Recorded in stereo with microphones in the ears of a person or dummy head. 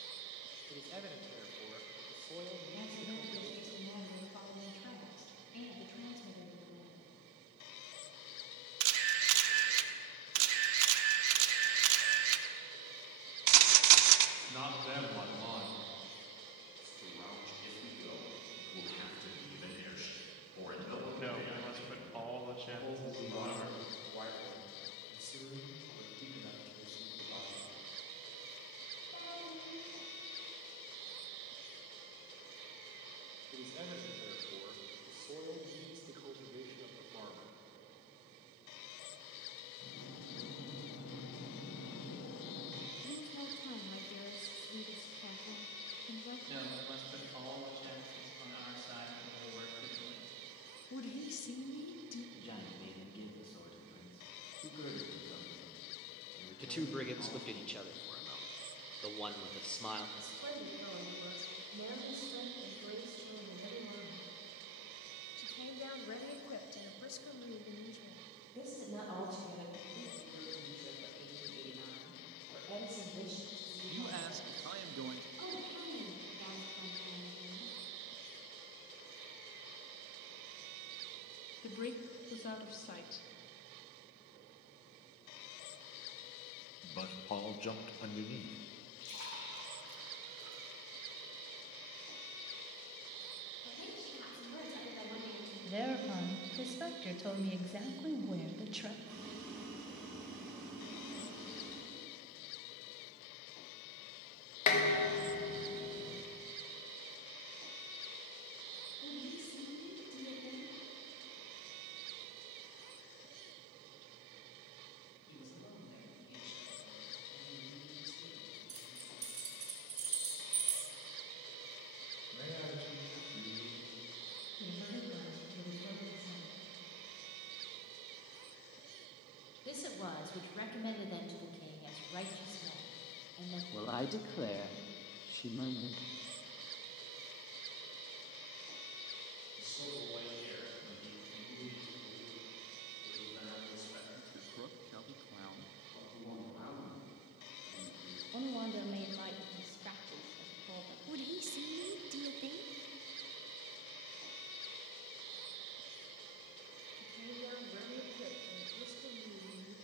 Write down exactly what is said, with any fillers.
It is evident, therefore, that the soil needs the cultivation to matter in the following tracks and the transmitter of the wind. Not them, my mind. The route, if we go, will have to be with an airship or an open. No, we must put all the channels in the water. Wireless, considering or deep enough to receive the body. It is evident, therefore, that the soil needs the cultivation of the farmer. Lose no time, my dearest, sweetest Catherine. No, we must put all the chances on our side of the work we're doing. Would he see me? Giant made him give the sword to Prince. Who could have done something? The two brigands looked at each other for a moment. The one with a smile. A splendid fellow he was. Man of strength and grace showing in every line. She came down ready equipped in a brisker mood than usual. This did not altogether complete the conclusion of eighteen eighty-nine, where Edison wished to see. You ask if I am going to. Oh, Penny! gasped Montana again. The brig was out of sight. But Paul jumped underneath. Thereupon, the Spectre told me exactly where the trap. This it was which recommended them to the king as righteous men, and that. Well, I declare, she murmured. The soul right here, when he moved to the was a venerable spectre. The crook shall be crowned. Onwanda made light of his scratches as he called them. Would he see me, do you think? She came down very equipped and twisted.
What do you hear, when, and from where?
0.7 s a man speaking: 10° right (ahead or behind), 0.9 m
2.7 s a woman speaking: 85° left, 1.5 m
8.8 s a camera shutter: 75° right (ahead or behind), 0.6 m
14.4 s a man speaking: 10° right (ahead or behind), 2.0 m
17.6 s a man speaking: 55° left (ahead or behind), 2.5 m
21.2 s a man speaking: 5° left (ahead or behind), 1.5 m
22.7 s a man speaking: 70° left (ahead or behind), 2.5 m
29.1 s a child speaking: 55° left (ahead or behind), 2.5 m
33.5 s a man speaking: 25° right (ahead or behind), 1.3 m
39.8 s breathing: 80° left, 1.3 m
43.0 s a woman speaking: 45° left (ahead or behind), 0.5 m
46.5 s a man speaking: 25° right (ahead or behind), 2 m
50.9 s a woman speaking: 75° left (ahead or behind), 1.0 m
52.3 s a man speaking: 25° left (ahead or behind), 1.4 m
56.6 s a man speaking: 5° left (ahead or behind), 0.7 m
60.2 s a woman speaking: 85° right, 1.2 m
65.4 s a woman speaking: 85° left, 0.8 m
68.5 s a woman speaking: centre (ahead or behind), 1.8 m
73.9 s a man speaking: 80° right, 0.6 m
75.4 s a woman speaking: 60° right (ahead or behind), 1.9 m
81.6 s a woman speaking: 45° left (ahead or behind), 0.8 m
86.8 s a man speaking: 40° left (ahead or behind), 0.6 m
89.0 s a splash: 65° left (ahead or behind), 2.0 m
93.6 s a woman speaking: 80° left, 3.5 m
95.7 s a woman speaking: 5° right (ahead or behind), 0.8 m
99.0 s boiling: 5° right (ahead or behind), 4 m
104.7 s dishes clattering: 40° left (ahead or behind), 0.9 m
109.0 s a woman speaking: 60° left (ahead or behind), 3.5 m
115.3 s a man speaking: 65° left (ahead or behind), 3.5 m
118.7 s keys jangling: 30° right (ahead or behind), 2.5 m
122.3 s a man speaking: 25° left (ahead or behind), 1.5 m
124.6 s a woman speaking: 55° left (ahead or behind), 2.5 m
129.7 s a woman speaking: 25° left (ahead or behind), 1.1 m
133.7 s a woman speaking: 15° left (ahead or behind), 0.5 m
139.6 s a man speaking: 80° left, 4 m
144.1 s a man speaking: 70° right (ahead or behind), 0.7 m
145.9 s a man speaking: 75° left (ahead or behind), 4 m
148.3 s a woman speaking: 35° right (ahead or behind), 0.8 m
151.1 s a woman speaking: 60° right (ahead or behind), 0.6 m
157.0 s a woman speaking: 40° right (ahead or behind), 1.2 m